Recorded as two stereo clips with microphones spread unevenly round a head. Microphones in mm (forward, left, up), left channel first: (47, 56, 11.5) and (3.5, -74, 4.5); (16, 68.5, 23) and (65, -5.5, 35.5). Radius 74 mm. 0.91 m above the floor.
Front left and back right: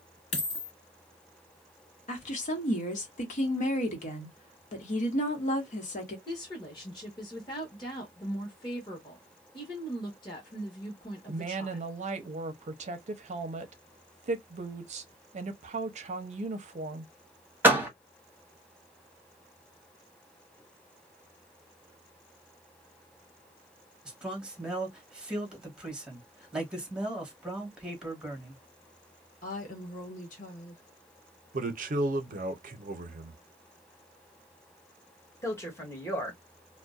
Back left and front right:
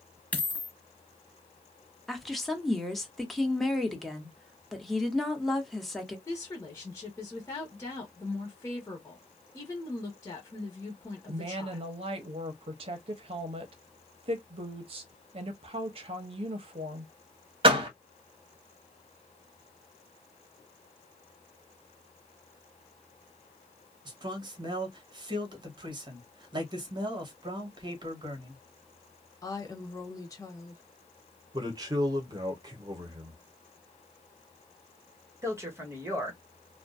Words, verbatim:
After some years, the king married again, but he did not love his second. This relationship is without doubt the more favorable, even when looked at from the viewpoint of the man in the light wore a protective helmet, thick boots, and a pouch-hung uniform. A strong smell filled the prison, like the smell of brown paper burning. I am Roly Child. But a chill of doubt came over him. Pilcher from New York.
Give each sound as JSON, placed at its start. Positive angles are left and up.
{"t": 0.3, "sound": "a dropped coin", "azimuth_deg": 45, "distance_m": 1.1}
{"t": 2.1, "sound": "a woman speaking", "azimuth_deg": 35, "distance_m": 1.1}
{"t": 6.3, "sound": "a woman speaking", "azimuth_deg": 115, "distance_m": 1.0}
{"t": 11.3, "sound": "a woman speaking", "azimuth_deg": -80, "distance_m": 0.7}
{"t": 17.6, "sound": "a door slam", "azimuth_deg": -35, "distance_m": 1.0}
{"t": 24.1, "sound": "a man speaking", "azimuth_deg": -30, "distance_m": 1.1}
{"t": 29.4, "sound": "a woman speaking", "azimuth_deg": 90, "distance_m": 1.2}
{"t": 31.5, "sound": "a man speaking", "azimuth_deg": -110, "distance_m": 0.7}
{"t": 35.4, "sound": "a woman speaking", "azimuth_deg": 5, "distance_m": 1.3}